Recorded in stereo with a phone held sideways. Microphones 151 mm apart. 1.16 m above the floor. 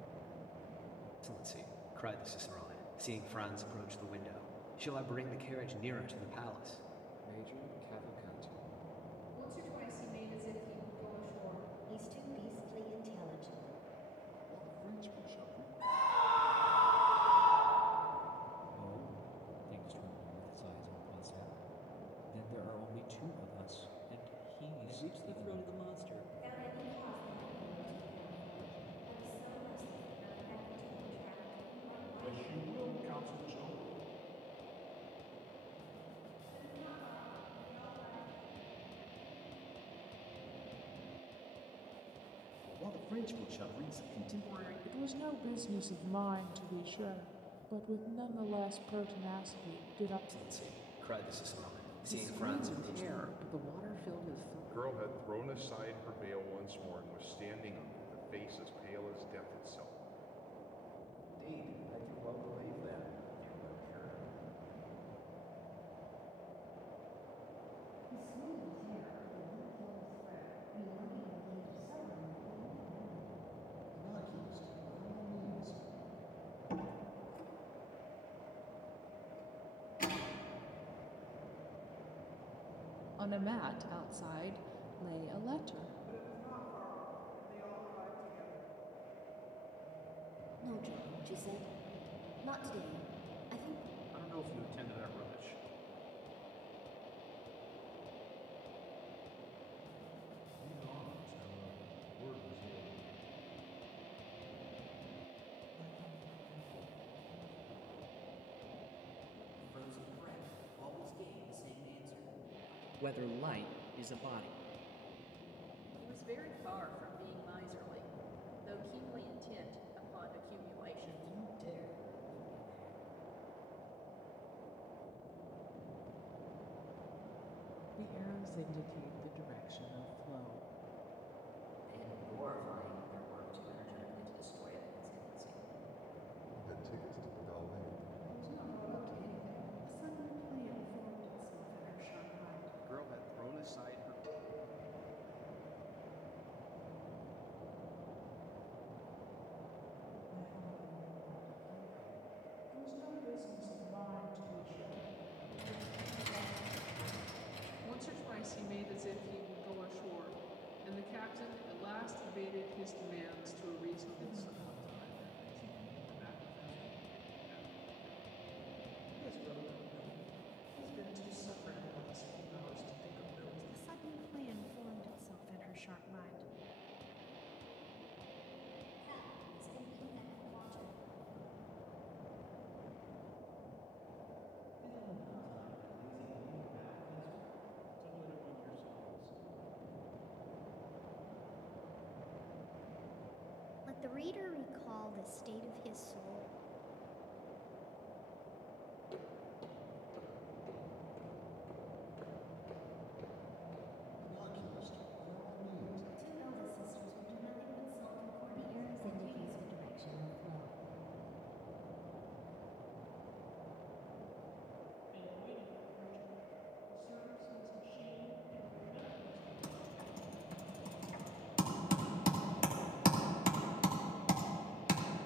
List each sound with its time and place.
1.2 s a man speaking: 10° left (ahead or behind), 0.8 m
7.2 s a man speaking: 30° left (ahead or behind), 0.8 m
9.3 s a woman speaking: 70° left (ahead or behind), 5 m
11.9 s a woman speaking: 5° left (ahead or behind), 3.5 m
14.5 s a man speaking: 30° right (ahead or behind), 1.2 m
15.8 s a scream: 70° left (ahead or behind), 3 m
18.8 s a man speaking: 50° left (ahead or behind), 0.8 m
24.8 s a man speaking: 45° left (ahead or behind), 0.8 m
26.3 s a woman speaking: 75° left (ahead or behind), 4.5 m
31.9 s a man speaking: 15° right (ahead or behind), 4 m
36.5 s a woman speaking: 70° left (ahead or behind), 3.5 m
42.8 s a man speaking: 5° left (ahead or behind), 1.3 m
44.9 s a woman speaking: 35° right (ahead or behind), 0.5 m
50.3 s a man speaking: 30° right (ahead or behind), 1.4 m
52.1 s a woman speaking: 10° right (ahead or behind), 0.7 m
54.7 s a man speaking: 10° right (ahead or behind), 1.0 m
61.4 s a man speaking: 35° right (ahead or behind), 2.5 m
68.1 s a woman speaking: 25° right (ahead or behind), 5.5 m
73.9 s a man speaking: 25° left (ahead or behind), 5.5 m
76.7 s a door slam: 75° left (ahead or behind), 1.8 m
83.2 s a woman speaking: 30° right (ahead or behind), 0.5 m
86.1 s a woman speaking: 20° left (ahead or behind), 2 m
90.6 s a woman speaking: 60° right (ahead or behind), 1.2 m
94.1 s a man speaking: 15° right (ahead or behind), 1.1 m
100.6 s a man speaking: 20° left (ahead or behind), 1.5 m
105.7 s a man speaking: 30° right (ahead or behind), 3.5 m
109.6 s a man speaking: 30° left (ahead or behind), 3.5 m
113.0 s a man speaking: 80° right, 0.6 m
116.0 s a woman speaking: 15° right (ahead or behind), 1.5 m
121.0 s a man speaking: centre (ahead or behind), 4 m
128.0 s a woman speaking: 25° left (ahead or behind), 0.5 m
131.9 s a man speaking: 20° right (ahead or behind), 4.5 m
136.5 s a man speaking: 35° left (ahead or behind), 1.5 m
138.3 s a woman speaking: 70° left (ahead or behind), 4 m
139.8 s a woman speaking: 30° right (ahead or behind), 1.7 m
142.9 s a man speaking: 25° right (ahead or behind), 0.7 m
144.2 s a cowbell: 40° left (ahead or behind), 3 m
150.3 s a man speaking: 45° left (ahead or behind), 3.5 m
152.6 s a woman speaking: centre (ahead or behind), 2.5 m
155.6 s typing on a keyboard: 55° left (ahead or behind), 2.5 m
157.8 s a woman speaking: 5° left (ahead or behind), 2 m
164.2 s a man speaking: 5° left (ahead or behind), 4.5 m
169.2 s a woman speaking: 20° left (ahead or behind), 5 m
173.7 s a woman speaking: centre (ahead or behind), 0.9 m
179.0 s a woman speaking: 65° left (ahead or behind), 3.5 m
184.8 s a man speaking: 85° left, 3 m
188.0 s a man speaking: 10° right (ahead or behind), 4.5 m
193.9 s a woman speaking: centre (ahead or behind), 0.5 m
199.1 s footsteps: 35° left (ahead or behind), 2 m; by 203.9 s 15° left (ahead or behind), 8.5 m
204.2 s a man speaking: 60° left (ahead or behind), 3.5 m
206.1 s a woman speaking: 55° left (ahead or behind), 4.5 m
208.6 s a woman speaking: 40° right (ahead or behind), 0.7 m
215.1 s a woman speaking: 75° left (ahead or behind), 5.5 m
219.6 s typing on a keyboard: 80° left, 1.3 m